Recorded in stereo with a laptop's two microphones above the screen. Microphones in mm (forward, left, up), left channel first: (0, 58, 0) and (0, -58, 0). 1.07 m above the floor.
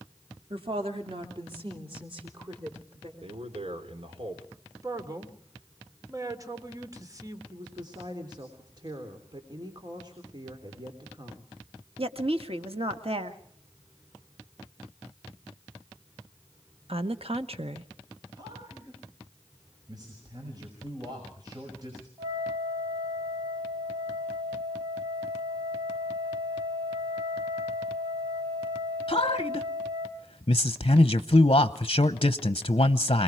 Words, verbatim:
Her father had not been seen since he quitted Beckett. They were there in the Hope. Fargo, may I trouble you to see? He was beside himself with terror, but any cause for fear had yet to come. Yet Dmitri was not there. On the contrary. Missus Tanager flew off a short distance. Hide! Missus Tanager flew off a short distance to one side.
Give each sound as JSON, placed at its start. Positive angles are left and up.
{"t": 0.5, "sound": "a woman speaking", "side_deg": -55, "distance_m": 2.5}
{"t": 3.2, "sound": "a man speaking", "side_deg": -55, "distance_m": 4.0}
{"t": 4.8, "sound": "a man speaking", "side_deg": -30, "distance_m": 3.0}
{"t": 7.5, "sound": "a woman speaking", "side_deg": -40, "distance_m": 3.5}
{"t": 12.0, "sound": "a woman speaking", "side_deg": -55, "distance_m": 1.6}
{"t": 16.9, "sound": "a woman speaking", "side_deg": -60, "distance_m": 1.2}
{"t": 18.4, "sound": "a man speaking", "side_deg": -35, "distance_m": 6.5}
{"t": 22.2, "sound": "a flute", "side_deg": -35, "distance_m": 9.5}
{"t": 29.1, "sound": "a man speaking", "side_deg": 45, "distance_m": 0.7}